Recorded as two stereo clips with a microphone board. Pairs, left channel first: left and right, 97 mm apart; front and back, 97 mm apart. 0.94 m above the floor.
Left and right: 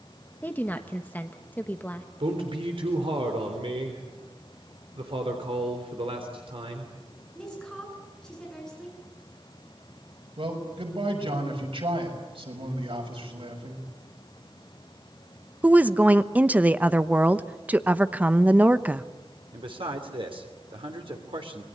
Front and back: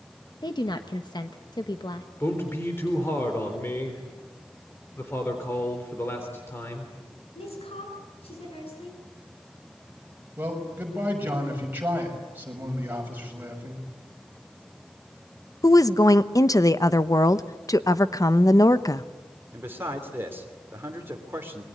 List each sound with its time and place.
0.4 s a woman speaking: 25° left, 1.2 m
2.2 s a man speaking: 65° right, 3.5 m
7.3 s a woman speaking: 5° left, 9 m
10.4 s a man speaking: 110° right, 6.5 m
15.6 s a woman speaking: 25° right, 0.9 m
19.5 s a man speaking: 115° right, 3 m